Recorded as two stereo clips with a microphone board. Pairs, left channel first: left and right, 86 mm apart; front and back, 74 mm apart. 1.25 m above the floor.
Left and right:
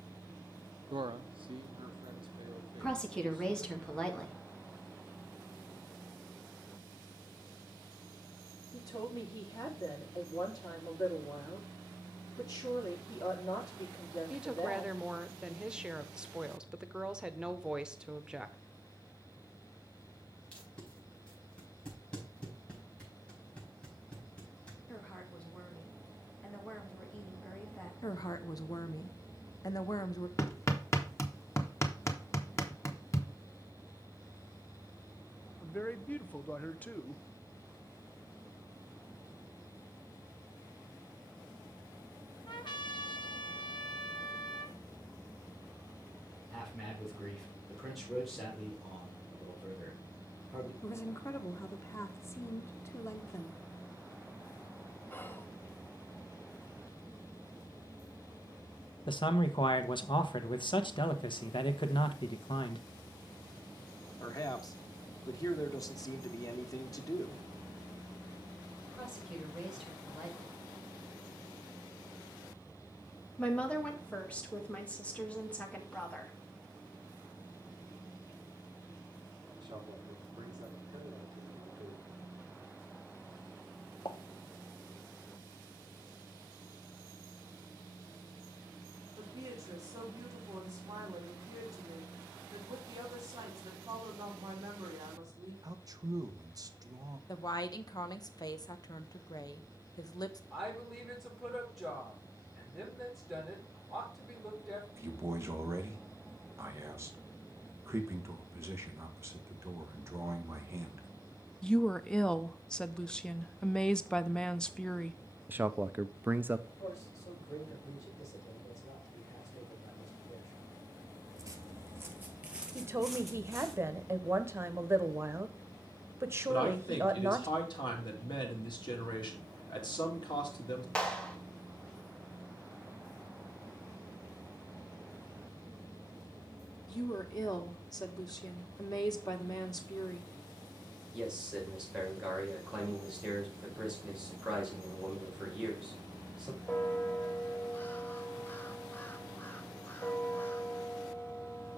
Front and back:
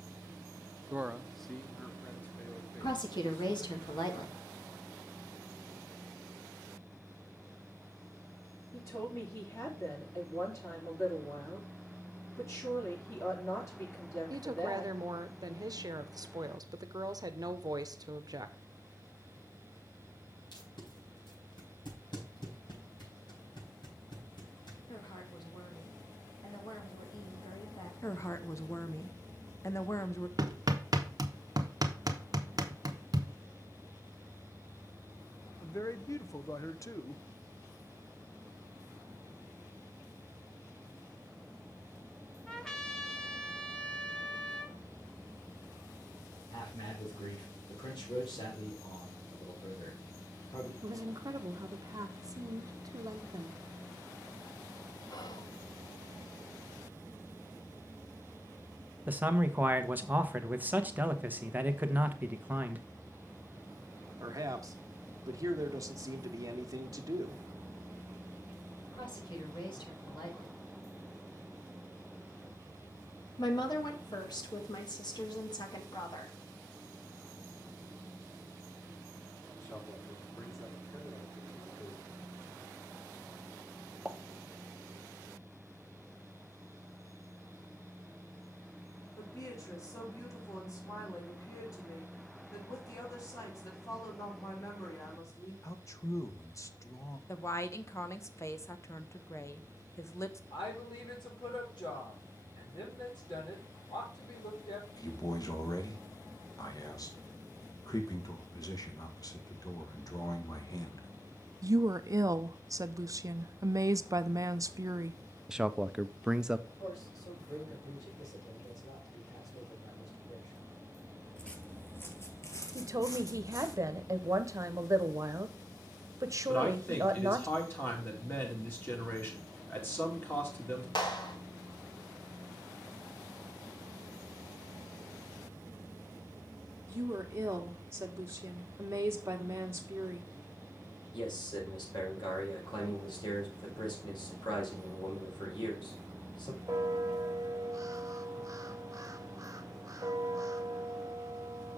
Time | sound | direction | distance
0.9 | a man speaking | 120° right | 0.6 m
2.8 | a woman speaking | 10° left | 2 m
8.7 | a woman speaking | 45° left | 3.5 m
14.3 | a woman speaking | 170° right | 0.9 m
20.5 | tape being pulled | 10° left | 4.5 m
24.9 | a woman speaking | 15° left | 2.5 m
28.0 | a woman speaking | 45° left | 0.8 m
30.4 | hammering | 145° left | 1.1 m
35.6 | a man speaking | 25° left | 0.6 m
42.5 | a trumpet | 75° left | 1.1 m
46.5 | a man speaking | straight ahead | 3.5 m
50.8 | a woman speaking | 145° left | 1.1 m
55.1 | whispering | 25° left | 0.8 m
59.1 | a man speaking | 115° left | 1.0 m
64.2 | a man speaking | 135° left | 1.5 m
68.9 | a woman speaking | 5° right | 6 m
73.4 | a woman speaking | 15° left | 2 m
79.6 | a man speaking | 50° right | 4.5 m
84.0 | a pop | 90° left | 1.0 m
89.2 | a woman speaking | 40° right | 3.5 m
95.6 | a man speaking | 45° right | 1.1 m
97.3 | a woman speaking | 50° left | 1.0 m
100.5 | a woman speaking | straight ahead | 5 m
105.0 | a man speaking | 35° right | 1.5 m
111.6 | a woman speaking | 170° left | 0.6 m
115.5 | a man speaking | 115° right | 0.6 m
116.8 | a man speaking | 35° left | 4 m
121.4 | footsteps | 75° right | 1.6 m
122.8 | a woman speaking | 145° right | 0.9 m
126.5 | a man speaking | 60° left | 2.5 m
130.9 | a clap | 10° left | 1.4 m
136.9 | a woman speaking | 125° left | 1.5 m
141.1 | a man speaking | 10° right | 4.5 m
146.6 | a bell | 155° left | 0.7 m